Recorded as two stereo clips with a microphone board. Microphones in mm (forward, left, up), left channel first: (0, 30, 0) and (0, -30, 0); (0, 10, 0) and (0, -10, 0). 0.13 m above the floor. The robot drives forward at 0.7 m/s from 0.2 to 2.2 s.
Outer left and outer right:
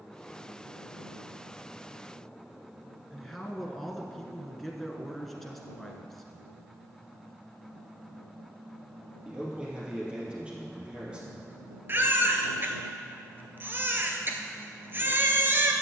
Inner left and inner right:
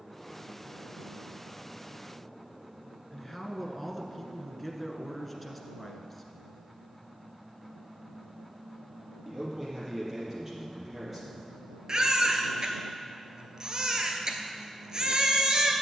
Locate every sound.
3.1 s a man speaking: 5° left (ahead or behind), 1.3 m
9.2 s a man speaking: 15° right (ahead or behind), 3.5 m
11.9 s a baby crying: 35° right (ahead or behind), 1.1 m